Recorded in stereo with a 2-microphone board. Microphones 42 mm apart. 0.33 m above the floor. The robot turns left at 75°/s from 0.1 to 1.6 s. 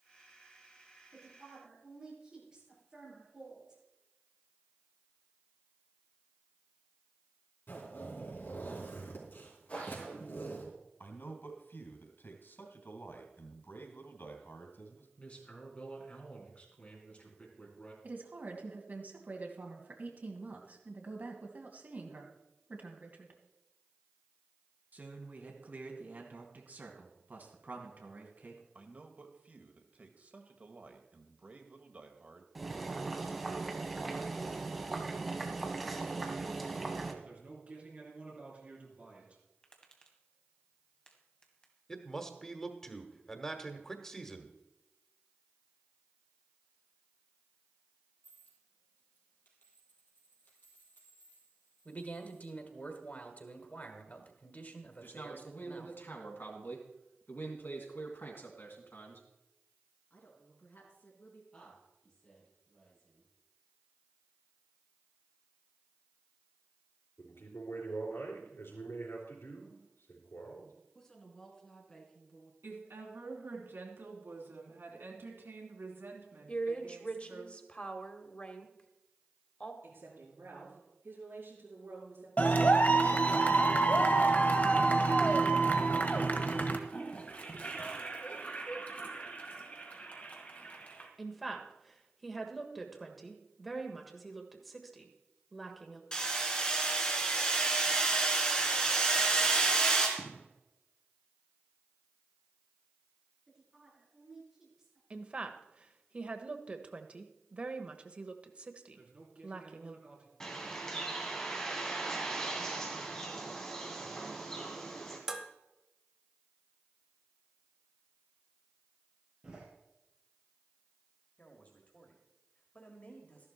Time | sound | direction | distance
1.1 | a woman speaking | 55° right (ahead or behind) | 8 m
7.7 | a zipper | 55° left (ahead or behind) | 4 m
9.7 | a whoosh | 30° left (ahead or behind) | 6 m
11.0 | a man speaking | 60° left (ahead or behind) | 2.5 m
15.2 | a man speaking | 30° left (ahead or behind) | 4 m
18.0 | a woman speaking | 45° right (ahead or behind) | 2 m
24.9 | a man speaking | 45° right (ahead or behind) | 2.5 m
28.8 | a man speaking | 40° right (ahead or behind) | 1.4 m
32.5 | boiling | centre (ahead or behind) | 1.5 m
37.2 | a man speaking | 35° right (ahead or behind) | 4.5 m
39.6 | tapping | 20° left (ahead or behind) | 1.7 m
41.9 | a man speaking | 10° left (ahead or behind) | 1.2 m
48.2 | a dropped coin | 50° left (ahead or behind) | 5 m
51.9 | a man speaking | 40° left (ahead or behind) | 1.7 m
55.0 | a man speaking | 55° left (ahead or behind) | 2.5 m
60.1 | a woman speaking | 55° left (ahead or behind) | 3.5 m
61.5 | a woman speaking | 15° left (ahead or behind) | 8 m
67.2 | a man speaking | 75° left (ahead or behind) | 4.5 m
71.0 | a woman speaking | 15° left (ahead or behind) | 3 m
72.6 | a woman speaking | 65° right (ahead or behind) | 3.5 m
76.5 | a woman speaking | 30° left (ahead or behind) | 1.4 m
79.8 | a woman speaking | 65° right (ahead or behind) | 6.5 m
82.4 | a clap | 40° left (ahead or behind) | 1.3 m
86.9 | a toilet flushing | 35° left (ahead or behind) | 2 m
91.2 | a woman speaking | centre (ahead or behind) | 1.5 m
96.1 | hammering | 20° left (ahead or behind) | 2.5 m
100.2 | an explosion | 20° left (ahead or behind) | 1.9 m
103.5 | a woman speaking | 10° right (ahead or behind) | 6 m
105.1 | a woman speaking | 30° right (ahead or behind) | 1.0 m
109.0 | a man speaking | 30° right (ahead or behind) | 3.5 m
110.4 | a bird | 15° left (ahead or behind) | 3 m
115.3 | dishes clattering | 15° right (ahead or behind) | 1.1 m
119.4 | a door slam | 20° right (ahead or behind) | 6.5 m
121.4 | a man speaking | 35° left (ahead or behind) | 1.7 m